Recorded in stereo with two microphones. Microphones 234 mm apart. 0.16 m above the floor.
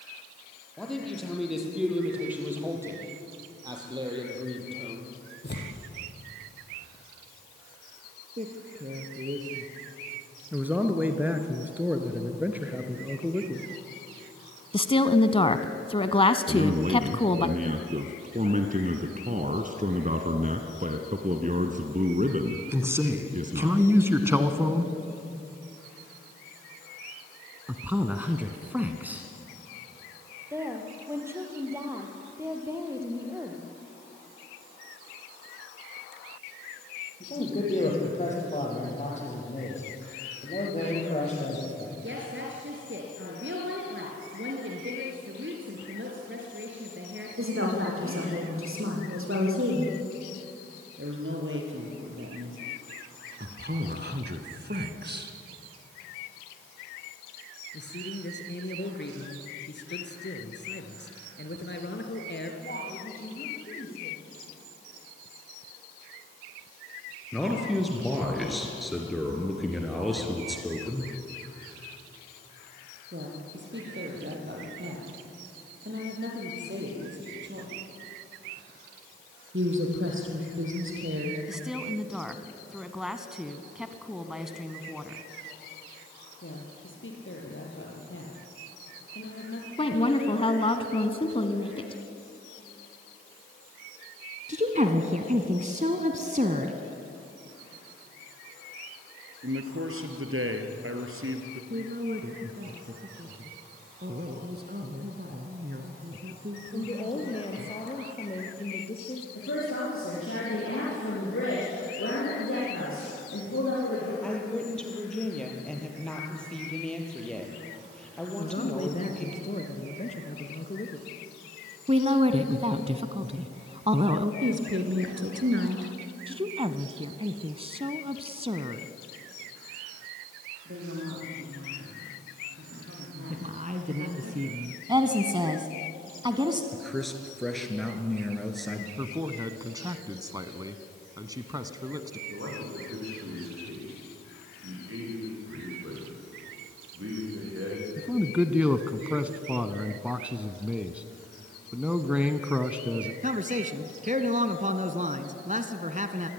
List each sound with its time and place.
0.8 s a man speaking: 5° left (ahead or behind), 6 m; by 5.1 s 25° right (ahead or behind), 5.5 m
5.4 s tearing paper: 45° left (ahead or behind), 4.5 m
8.4 s a man speaking: 35° right (ahead or behind), 3 m
10.5 s a man speaking: 5° right (ahead or behind), 2.5 m
14.7 s a woman speaking: 25° left (ahead or behind), 1.1 m
16.5 s a man speaking: 35° right (ahead or behind), 1.5 m
22.7 s a man speaking: 10° right (ahead or behind), 1.8 m
27.7 s a man speaking: 5° right (ahead or behind), 1.4 m
30.5 s a woman speaking: 10° right (ahead or behind), 3.5 m
37.2 s a man speaking: 30° left (ahead or behind), 7.5 m
42.0 s a woman speaking: 55° right (ahead or behind), 3.5 m
47.4 s a woman speaking: 65° right (ahead or behind), 7 m
51.0 s a man speaking: 60° right (ahead or behind), 4.5 m
53.4 s a man speaking: 45° right (ahead or behind), 2.5 m
57.7 s a man speaking: 50° left (ahead or behind), 3 m
62.6 s a woman speaking: 40° left (ahead or behind), 6 m
67.3 s a man speaking: centre (ahead or behind), 3.5 m
73.1 s a woman speaking: 50° right (ahead or behind), 5.5 m
79.5 s a woman speaking: 60° right (ahead or behind), 5.5 m
81.5 s a woman speaking: centre (ahead or behind), 1.6 m
86.4 s a woman speaking: 55° left (ahead or behind), 5.5 m
89.8 s a woman speaking: 25° left (ahead or behind), 1.5 m
94.5 s a woman speaking: 30° right (ahead or behind), 1.4 m
99.4 s a man speaking: 65° right (ahead or behind), 3 m
101.7 s a woman speaking: 45° right (ahead or behind), 2 m
106.7 s a woman speaking: 25° left (ahead or behind), 3 m
109.3 s a woman speaking: 65° left (ahead or behind), 7 m
114.2 s a woman speaking: 5° left (ahead or behind), 5 m
118.4 s a man speaking: 30° left (ahead or behind), 2 m
121.9 s a woman speaking: 25° right (ahead or behind), 1.4 m
124.4 s a woman speaking: 55° right (ahead or behind), 3 m
126.3 s a woman speaking: 25° right (ahead or behind), 1.0 m
130.7 s a woman speaking: 70° right (ahead or behind), 8 m
133.3 s a man speaking: 30° right (ahead or behind), 1.3 m
134.9 s a woman speaking: 20° right (ahead or behind), 1.4 m
136.7 s a man speaking: centre (ahead or behind), 3 m
139.0 s a man speaking: 15° right (ahead or behind), 1.3 m
142.3 s a man speaking: 70° right (ahead or behind), 9.5 m
148.0 s a man speaking: 5° right (ahead or behind), 1.2 m
153.2 s a man speaking: 35° right (ahead or behind), 1.5 m